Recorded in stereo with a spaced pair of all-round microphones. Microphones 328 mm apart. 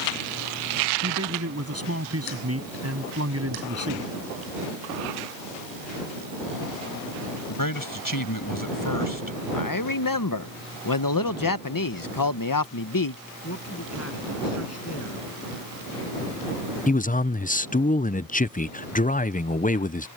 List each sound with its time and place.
1.0 s a man speaking: 45° right (ahead or behind)
7.5 s a man speaking: 85° left
9.5 s a man speaking: 80° left
13.4 s a man speaking: 50° left (ahead or behind)
16.9 s a man speaking: 25° left (ahead or behind)